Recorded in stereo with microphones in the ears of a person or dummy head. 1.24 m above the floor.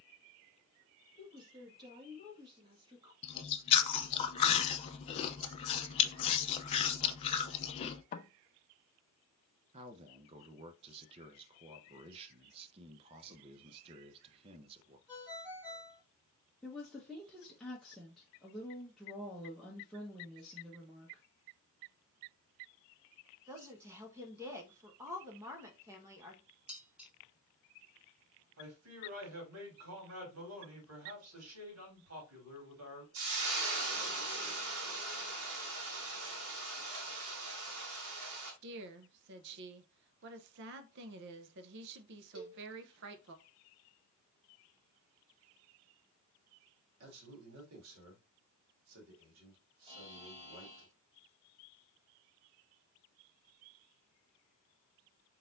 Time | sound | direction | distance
1.2 | a woman speaking | 20° right (ahead or behind) | 1.9 m
3.2 | chewing | 35° left (ahead or behind) | 0.6 m
8.1 | knocking | 45° left (ahead or behind) | 0.6 m
9.7 | a man speaking | 30° right (ahead or behind) | 0.7 m
15.1 | a ringtone | 10° right (ahead or behind) | 1.3 m
16.6 | a woman speaking | centre (ahead or behind) | 1.2 m
23.5 | a woman speaking | 15° right (ahead or behind) | 0.9 m
26.7 | dishes clattering | 5° right (ahead or behind) | 0.5 m
28.6 | a man speaking | 75° right (ahead or behind) | 3 m
33.1 | frying | 75° right (ahead or behind) | 3 m
38.6 | a woman speaking | 60° right (ahead or behind) | 0.7 m
42.4 | a cowbell | 75° right (ahead or behind) | 2.5 m
47.0 | a man speaking | 75° right (ahead or behind) | 2 m
49.9 | a buzzer | 25° right (ahead or behind) | 1.7 m